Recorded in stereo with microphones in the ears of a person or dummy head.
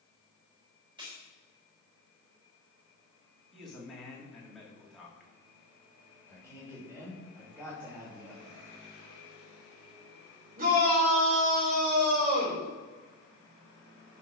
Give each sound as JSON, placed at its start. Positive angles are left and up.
{"t": 1.0, "sound": "keys jangling", "side_deg": -20, "distance_m": 4.0}
{"t": 3.5, "sound": "a man speaking", "side_deg": 5, "distance_m": 3.0}
{"t": 6.3, "sound": "a man speaking", "side_deg": -10, "distance_m": 6.0}
{"t": 10.6, "sound": "a shout", "side_deg": -40, "distance_m": 5.5}